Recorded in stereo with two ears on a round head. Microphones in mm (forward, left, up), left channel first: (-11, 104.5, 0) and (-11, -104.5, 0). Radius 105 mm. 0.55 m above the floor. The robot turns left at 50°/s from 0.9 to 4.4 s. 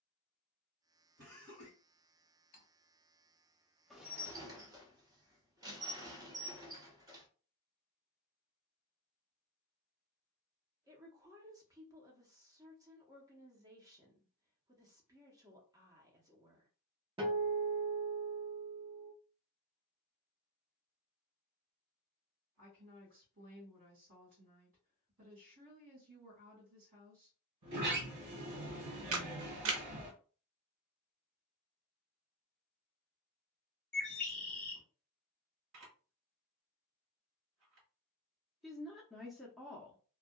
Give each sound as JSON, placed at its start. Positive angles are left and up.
{"t": 1.2, "sound": "laughter", "side_deg": 10, "distance_m": 1.6}
{"t": 2.5, "sound": "cutlery clinking", "side_deg": 40, "distance_m": 1.5}
{"t": 3.9, "sound": "dishes clattering", "side_deg": 0, "distance_m": 0.6}
{"t": 10.9, "sound": "a woman speaking", "side_deg": -15, "distance_m": 0.7}
{"t": 17.2, "sound": "a guitar", "side_deg": -20, "distance_m": 0.7}
{"t": 22.6, "sound": "a woman speaking", "side_deg": -60, "distance_m": 1.6}
{"t": 27.6, "sound": "a sliding door", "side_deg": -75, "distance_m": 1.4}
{"t": 29.1, "sound": "a camera shutter", "side_deg": -60, "distance_m": 0.5}
{"t": 33.9, "sound": "a bird", "side_deg": 5, "distance_m": 1.0}
{"t": 35.7, "sound": "a camera shutter", "side_deg": -55, "distance_m": 0.9}
{"t": 38.6, "sound": "a woman speaking", "side_deg": 0, "distance_m": 0.6}